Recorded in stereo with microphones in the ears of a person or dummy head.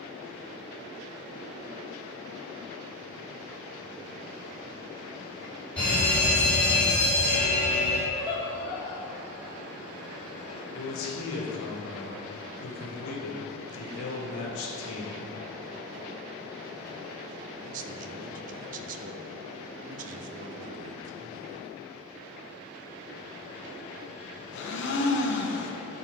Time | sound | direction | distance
5.8 | an alarm | 5° left (ahead or behind) | 2.0 m
8.1 | laughter | 5° right (ahead or behind) | 1.7 m
10.7 | a man speaking | 75° left (ahead or behind) | 1.4 m
17.6 | a man speaking | 45° right (ahead or behind) | 0.6 m
24.5 | a blender | 60° left (ahead or behind) | 0.9 m